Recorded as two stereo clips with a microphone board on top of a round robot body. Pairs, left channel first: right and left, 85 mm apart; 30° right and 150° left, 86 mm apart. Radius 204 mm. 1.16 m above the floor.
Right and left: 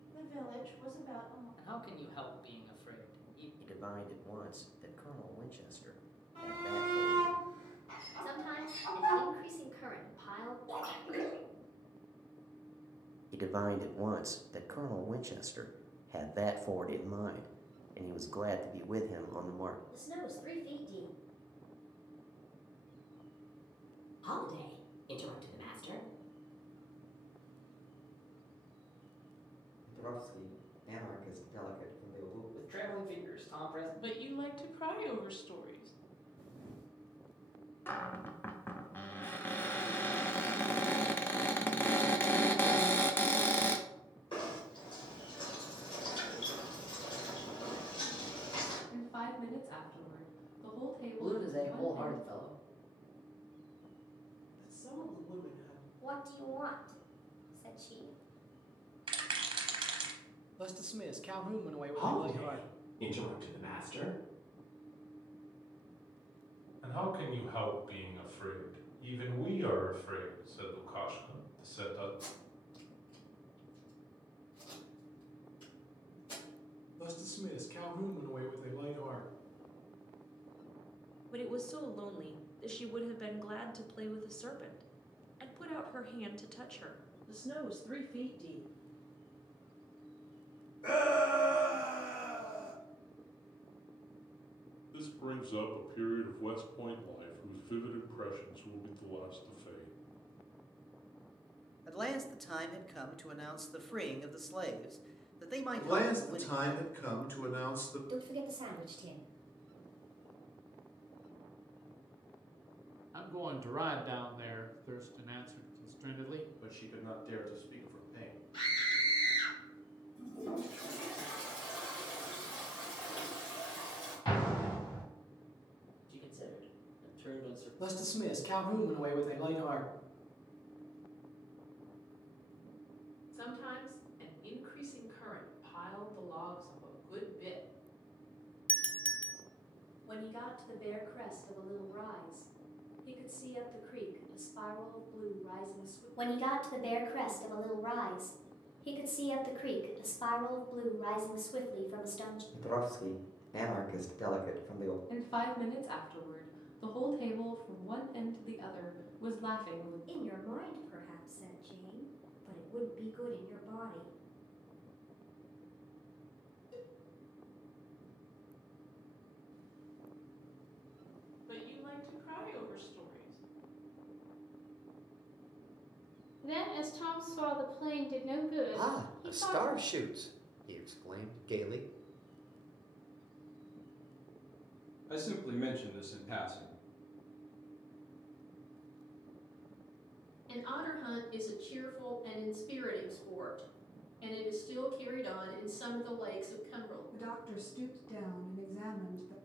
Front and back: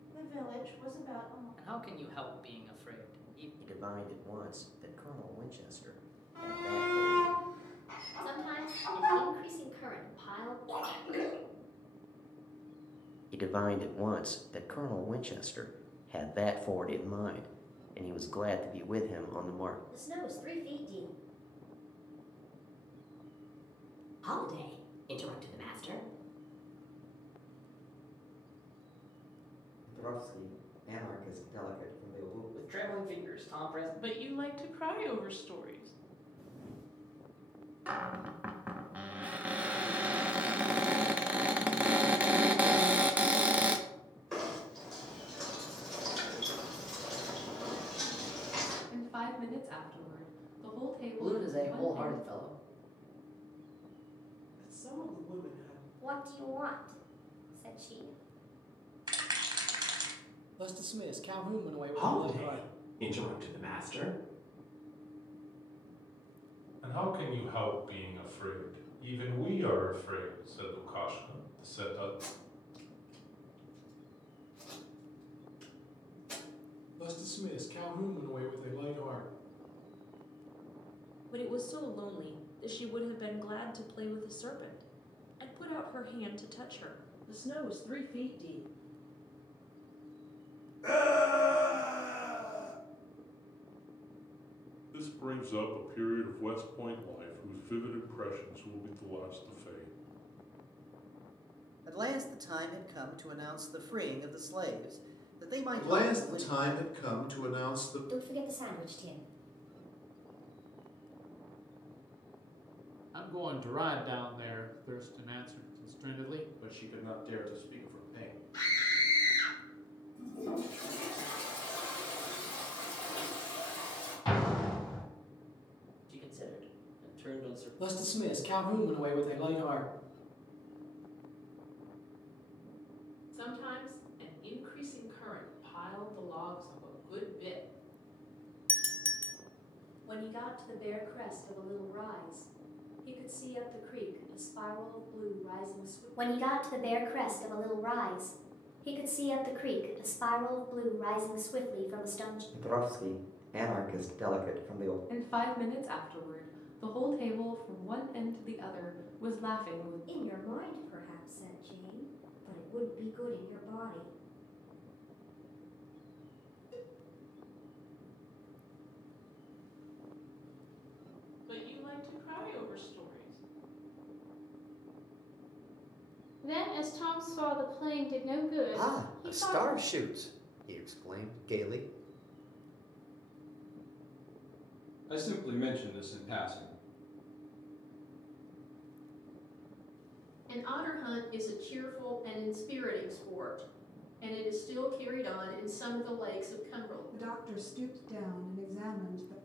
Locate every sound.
0.1 s a woman speaking: 80° right, 1.2 m; by 1.5 s 85° right, 2 m
1.6 s a man speaking: 120° right, 0.7 m
3.6 s a man speaking: 155° right, 0.8 m
6.3 s a shout: 95° right, 2 m
8.2 s a woman speaking: 35° right, 1.3 m
10.7 s a splash: 40° right, 1.1 m
13.3 s a man speaking: 45° left, 0.6 m
19.9 s a woman speaking: 130° right, 1.9 m
24.2 s a woman speaking: 115° right, 1.0 m
29.9 s a man speaking: 65° right, 1.1 m
32.5 s a man speaking: 110° right, 1.0 m
34.0 s a woman speaking: 100° right, 0.7 m
36.4 s a camera shutter: 125° right, 1.5 m
37.9 s a cupboard door: 145° right, 0.7 m
44.3 s knocking: 115° right, 1.3 m
48.9 s a woman speaking: 125° right, 1.5 m
51.2 s a man speaking: 120° right, 1.6 m
54.6 s a woman speaking: 130° right, 0.9 m
56.0 s a woman speaking: 135° right, 1.0 m
59.1 s a rattle: 110° left, 0.7 m
60.6 s a man speaking: 170° left, 0.5 m
62.0 s a woman speaking: 110° right, 1.2 m
66.8 s a man speaking: 50° right, 2.0 m
72.2 s tape being pulled: 110° right, 2.0 m
77.0 s a man speaking: 35° right, 1.2 m
81.3 s a woman speaking: 10° right, 0.7 m
87.3 s a woman speaking: 5° right, 1.5 m
90.8 s a shout: 70° right, 2 m
94.9 s a man speaking: 90° right, 1.0 m
101.9 s a man speaking: 175° right, 0.7 m
105.8 s a man speaking: 25° right, 1.1 m
108.1 s a woman speaking: 100° left, 0.6 m
113.1 s a man speaking: 130° left, 0.8 m
116.6 s a man speaking: 50° right, 1.4 m
118.5 s a scream: 75° right, 1.9 m
120.2 s a toilet flushing: 50° right, 1.8 m
124.2 s an explosion: 65° right, 1.7 m
126.1 s a man speaking: 115° right, 1.4 m
127.8 s a man speaking: 40° right, 0.8 m
133.3 s a woman speaking: 35° right, 1.6 m
138.7 s a doorbell: 160° right, 0.6 m
140.1 s a woman speaking: 60° right, 1.7 m
146.2 s a woman speaking: 100° right, 0.9 m
152.5 s a man speaking: 135° right, 0.6 m
155.1 s a woman speaking: 100° right, 1.0 m
160.1 s a woman speaking: straight ahead, 1.1 m
166.7 s a cowbell: 95° right, 1.2 m
171.4 s a woman speaking: 35° right, 1.6 m
176.4 s a woman speaking: 75° right, 0.8 m
178.7 s a man speaking: 115° left, 0.6 m
185.1 s a man speaking: 30° right, 0.8 m
190.5 s a woman speaking: 85° right, 1.7 m
197.1 s a woman speaking: 140° right, 1.2 m